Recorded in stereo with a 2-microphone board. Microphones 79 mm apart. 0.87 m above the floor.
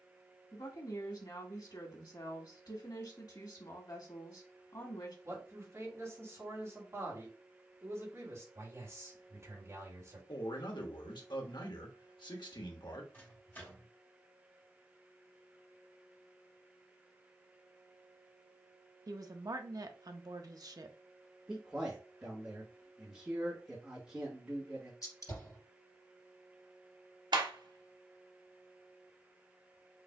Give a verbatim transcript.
The buccaneers now bestirred themselves to finish the two small vessels, on which, what through faintness and soreness of body, it was a grievous "Why, yes," returned Gallagher, or in other words, of niter, sixteen part. He was a martinet on board his ship. Be quiet down there, and hear if I can't do it.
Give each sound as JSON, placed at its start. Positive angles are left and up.
{"t": 0.5, "sound": "a woman speaking", "side_deg": 55, "distance_m": 1.6}
{"t": 5.2, "sound": "a man speaking", "side_deg": -35, "distance_m": 2.5}
{"t": 8.6, "sound": "a man speaking", "side_deg": -35, "distance_m": 2.5}
{"t": 10.3, "sound": "a man speaking", "side_deg": 70, "distance_m": 1.3}
{"t": 13.1, "sound": "a microwave", "side_deg": 25, "distance_m": 1.4}
{"t": 19.1, "sound": "a woman speaking", "side_deg": -50, "distance_m": 0.7}
{"t": 21.5, "sound": "a man speaking", "side_deg": -15, "distance_m": 1.3}
{"t": 25.0, "sound": "a gunshot", "side_deg": 45, "distance_m": 2.5}
{"t": 27.3, "sound": "a clap", "side_deg": -80, "distance_m": 1.3}